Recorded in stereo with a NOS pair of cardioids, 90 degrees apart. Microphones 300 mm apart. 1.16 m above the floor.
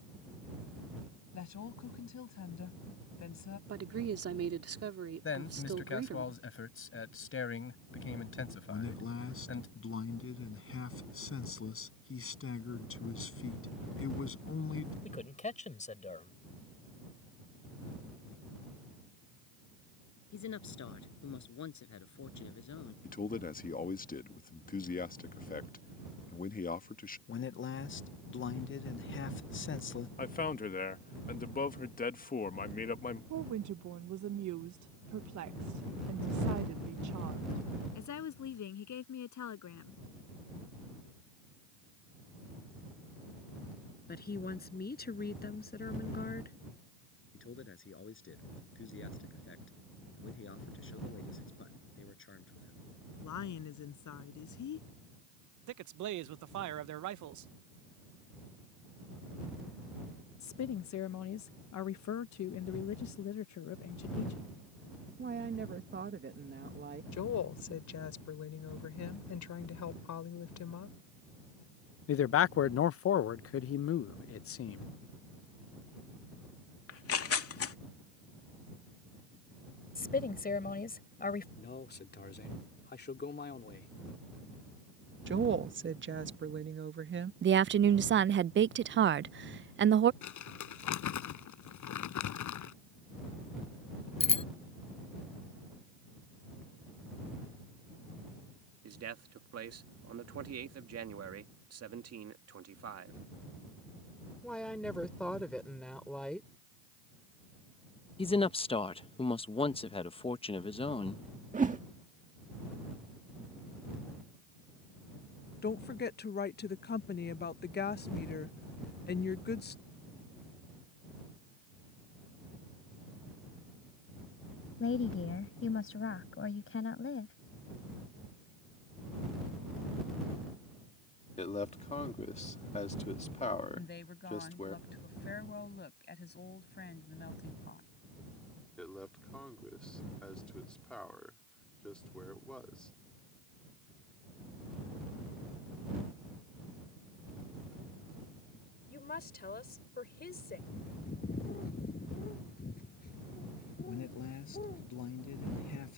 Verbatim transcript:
Let all cook until tender, then serve. By degree, as I made a discovery. Then Mister Caswell's efforts at staring became intensified. When at last, and blinded and half senseless, he staggered to his feet. It was only... We couldn't catch him, said Durham. He's an upstart who must once have had a fortune of his own. He told it as he always did, with enthusiastic effect. And when he offered to sh- When at last, blinded and half senseless... I found her there, and above her dead form I made up my... Poor Winterbourne was amused, perplexed, and decidedly charmed. As I was leaving, he gave me a telegram. But he wants me to read them, said Ermengarde. He told it as he always did, with enthusiastic effect. When he offered to show the ladies his button, they were charmed with him. Lion is inside, is he? Thickets blaze with the fire of their rifles. Spitting ceremonies are referred to in the religious literature of ancient Egypt. Why, I never thought of it in that light. Joel, said Jasper, leaning over him and trying to help Ollie lift him up. Neither backward nor forward could he move, it seemed. Spitting ceremonies are ref- No, said Tarzan. I shall go my own way. Joel, said Jasper, leaning over him. The afternoon sun had baked it hard, and the horse... His death took place on the twenty-eighth of January, seventeen twenty-five. Why, I never thought of it in that light. He's an upstart who must once have had a fortune of his own. Don't forget to write to the company about the gas meter and your goods. Lady dear, you must rock or you cannot live. It left Congress as to its power. When they were gone, just where... he took a farewell look at his old friend in the melting pot. It left Congress as to its power, just where it was. You must tell us for his sake. When at last, blinded and half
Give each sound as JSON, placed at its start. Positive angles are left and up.
{"t": 1.3, "sound": "a woman speaking", "azimuth_deg": 60}
{"t": 3.7, "sound": "a woman speaking", "azimuth_deg": -50}
{"t": 5.2, "sound": "a man speaking", "azimuth_deg": 40}
{"t": 8.7, "sound": "a man speaking", "azimuth_deg": 45}
{"t": 15.0, "sound": "a man speaking", "azimuth_deg": 25}
{"t": 20.3, "sound": "a woman speaking", "azimuth_deg": 60}
{"t": 23.0, "sound": "a man speaking", "azimuth_deg": 25}
{"t": 27.3, "sound": "a man speaking", "azimuth_deg": 40}
{"t": 30.2, "sound": "a man speaking", "azimuth_deg": 25}
{"t": 33.3, "sound": "a woman speaking", "azimuth_deg": -70}
{"t": 38.0, "sound": "a woman speaking", "azimuth_deg": 65}
{"t": 44.1, "sound": "a woman speaking", "azimuth_deg": 30}
{"t": 47.3, "sound": "a man speaking", "azimuth_deg": 40}
{"t": 53.2, "sound": "a woman speaking", "azimuth_deg": 70}
{"t": 55.7, "sound": "a man speaking", "azimuth_deg": -70}
{"t": 60.4, "sound": "a woman speaking", "azimuth_deg": 65}
{"t": 65.2, "sound": "a woman speaking", "azimuth_deg": -35}
{"t": 67.1, "sound": "a woman speaking", "azimuth_deg": 65}
{"t": 72.1, "sound": "a man speaking", "azimuth_deg": 45}
{"t": 76.9, "sound": "tearing paper", "azimuth_deg": 45}
{"t": 80.0, "sound": "a woman speaking", "azimuth_deg": 30}
{"t": 81.6, "sound": "a man speaking", "azimuth_deg": 30}
{"t": 85.3, "sound": "a woman speaking", "azimuth_deg": -40}
{"t": 87.4, "sound": "a woman speaking", "azimuth_deg": -35}
{"t": 90.2, "sound": "crumpling", "azimuth_deg": 65}
{"t": 94.2, "sound": "a bicycle bell", "azimuth_deg": 20}
{"t": 98.8, "sound": "a man speaking", "azimuth_deg": -50}
{"t": 104.4, "sound": "a woman speaking", "azimuth_deg": 5}
{"t": 108.2, "sound": "a woman speaking", "azimuth_deg": 20}
{"t": 111.5, "sound": "a whoosh", "azimuth_deg": -25}
{"t": 115.6, "sound": "a woman speaking", "azimuth_deg": 30}
{"t": 124.8, "sound": "a woman speaking", "azimuth_deg": 40}
{"t": 131.4, "sound": "a man speaking", "azimuth_deg": 20}
{"t": 133.8, "sound": "a woman speaking", "azimuth_deg": 35}
{"t": 138.8, "sound": "a man speaking", "azimuth_deg": 5}
{"t": 148.9, "sound": "a woman speaking", "azimuth_deg": 30}
{"t": 150.7, "sound": "a bird", "azimuth_deg": 30}
{"t": 153.8, "sound": "a man speaking", "azimuth_deg": 65}